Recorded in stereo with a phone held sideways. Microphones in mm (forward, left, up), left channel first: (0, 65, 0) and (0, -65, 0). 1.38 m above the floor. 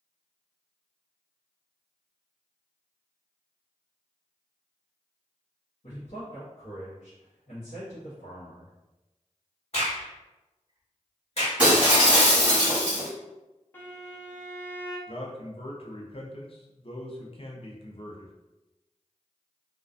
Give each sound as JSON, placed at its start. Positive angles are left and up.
{"t": 5.8, "sound": "a man speaking", "side_deg": 55, "distance_m": 0.9}
{"t": 9.7, "sound": "a crack", "side_deg": 50, "distance_m": 1.4}
{"t": 11.6, "sound": "breaking glass", "side_deg": -10, "distance_m": 1.4}
{"t": 13.7, "sound": "a violin", "side_deg": 15, "distance_m": 0.7}
{"t": 15.1, "sound": "a man speaking", "side_deg": 45, "distance_m": 0.5}